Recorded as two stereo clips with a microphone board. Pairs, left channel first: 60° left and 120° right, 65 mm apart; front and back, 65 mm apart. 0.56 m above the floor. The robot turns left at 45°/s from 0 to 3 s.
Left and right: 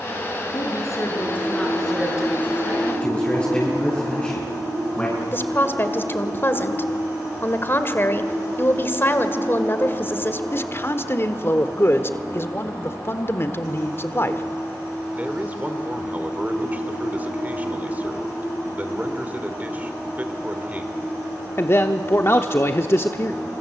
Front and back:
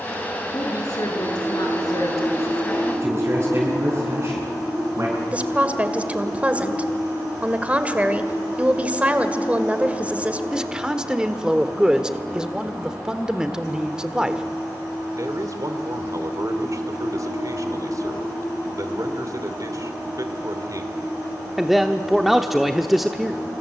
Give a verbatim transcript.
Interesting position. Well, This prospect is too unpleasant. On the contrary, you will be silent until another physicist. this constant inflow of goods is one of the fundamental needs of life. There is one form, however, in which the fruit is occasionally served, that renders it a dish fit for the king. And then Port Mountjoy has disappeared.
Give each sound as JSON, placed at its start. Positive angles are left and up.
{"t": 0.5, "sound": "a woman speaking", "azimuth_deg": 35, "distance_m": 6.5}
{"t": 3.0, "sound": "a man speaking", "azimuth_deg": 125, "distance_m": 5.5}
{"t": 5.3, "sound": "a woman speaking", "azimuth_deg": 110, "distance_m": 1.9}
{"t": 10.5, "sound": "a man speaking", "azimuth_deg": 105, "distance_m": 1.4}
{"t": 15.1, "sound": "a man speaking", "azimuth_deg": 180, "distance_m": 2.0}
{"t": 21.6, "sound": "a man speaking", "azimuth_deg": 95, "distance_m": 0.9}